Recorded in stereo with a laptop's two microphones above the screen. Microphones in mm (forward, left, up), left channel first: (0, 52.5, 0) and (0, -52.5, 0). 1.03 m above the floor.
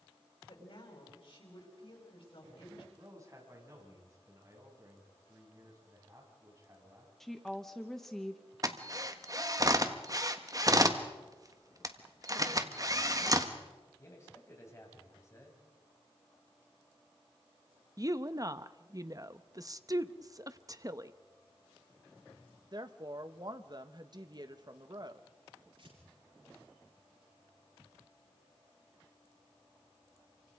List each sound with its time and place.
0.5 s a woman speaking: 65° left (ahead or behind), 5.5 m
3.0 s a man speaking: 30° right (ahead or behind), 7.5 m
7.2 s a woman speaking: 5° left (ahead or behind), 0.8 m
8.6 s a drill: 35° right (ahead or behind), 1.5 m
14.0 s a man speaking: 30° left (ahead or behind), 8 m
18.0 s a woman speaking: 35° right (ahead or behind), 0.8 m
22.7 s a woman speaking: 45° right (ahead or behind), 1.3 m
25.8 s tearing paper: 55° right (ahead or behind), 9.5 m